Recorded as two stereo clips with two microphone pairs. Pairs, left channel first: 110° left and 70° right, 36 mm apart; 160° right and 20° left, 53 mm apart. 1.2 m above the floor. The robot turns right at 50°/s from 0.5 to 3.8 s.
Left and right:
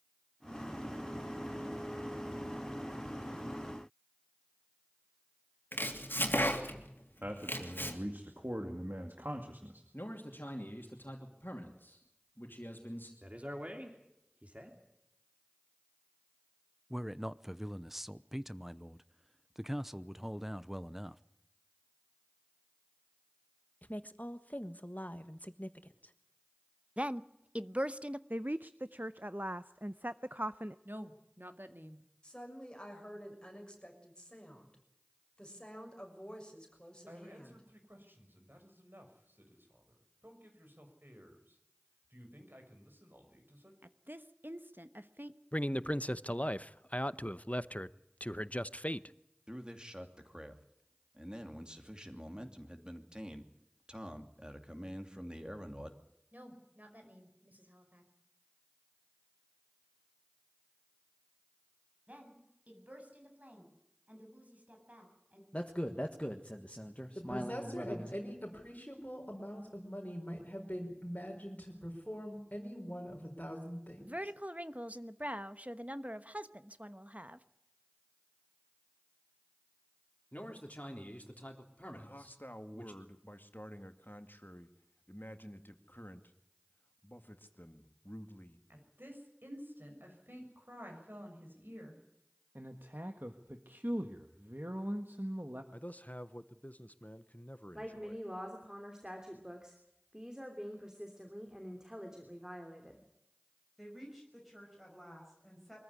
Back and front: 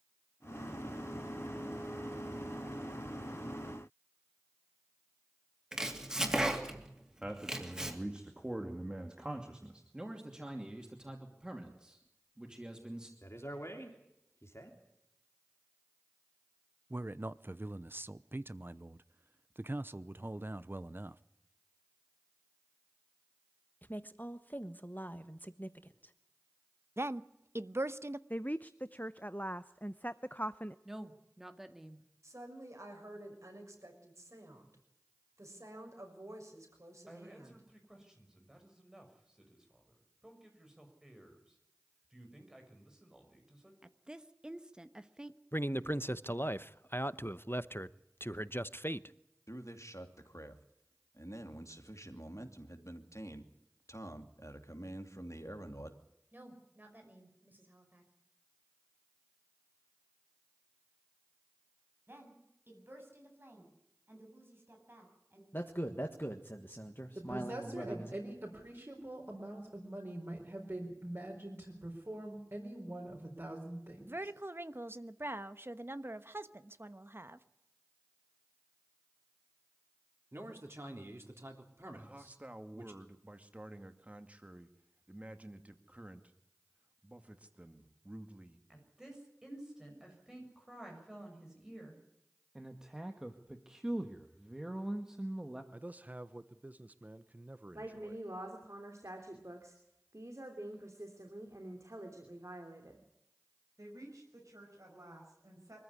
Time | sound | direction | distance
5.7 | chopping | 100° left | 3 m
7.2 | a man speaking | 50° right | 2 m
9.9 | a man speaking | 95° left | 3 m
13.2 | a man speaking | 120° right | 3 m
16.9 | a man speaking | 10° left | 0.8 m
23.8 | a woman speaking | 145° left | 1.4 m
27.0 | a woman speaking | 20° right | 0.9 m
28.3 | a woman speaking | 100° right | 0.5 m
30.9 | a woman speaking | 60° right | 2.0 m
32.2 | a woman speaking | 40° left | 6.5 m
37.1 | a man speaking | 60° right | 6 m
43.8 | a woman speaking | 55° right | 1.3 m
45.5 | a man speaking | 155° left | 0.8 m
49.5 | a man speaking | 140° right | 2.5 m
56.3 | a woman speaking | 35° right | 5.5 m
62.1 | a woman speaking | 25° right | 7 m
65.5 | a man speaking | 155° left | 1.6 m
67.2 | a woman speaking | 60° left | 4.5 m
74.1 | a woman speaking | 25° right | 1.1 m
80.3 | a man speaking | 60° left | 3.5 m
81.9 | a man speaking | 85° left | 2.0 m
88.7 | a woman speaking | 60° right | 7.5 m
92.5 | a man speaking | 55° right | 1.5 m
95.7 | a man speaking | 75° left | 1.1 m
97.8 | a woman speaking | straight ahead | 3 m
103.8 | a woman speaking | 15° left | 5.5 m